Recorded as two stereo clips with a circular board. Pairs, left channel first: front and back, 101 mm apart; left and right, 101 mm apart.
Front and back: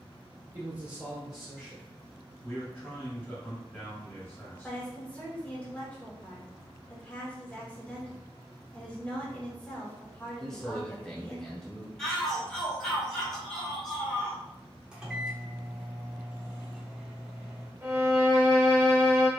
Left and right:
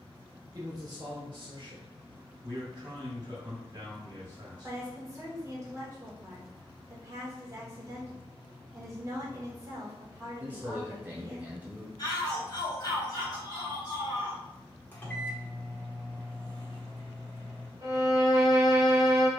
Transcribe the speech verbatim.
It was a solemn assertion. We are trying to hunt down the assassin. But as concerns the intellectual part, the past is accidental and is not in itself a part of the object. The thing began to move. Ow! Ow! Ow! Ow!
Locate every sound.
0.5 s a man speaking: 120° right, 1.4 m; by 1.9 s 80° right, 1.8 m
2.4 s a man speaking: 70° right, 2.0 m
4.6 s a woman speaking: 65° right, 1.4 m
10.4 s a man speaking: 70° right, 0.7 m
12.0 s a shout: 85° left, 1.8 m
14.9 s a microwave: 115° left, 1.0 m
17.8 s a violin: 125° right, 1.5 m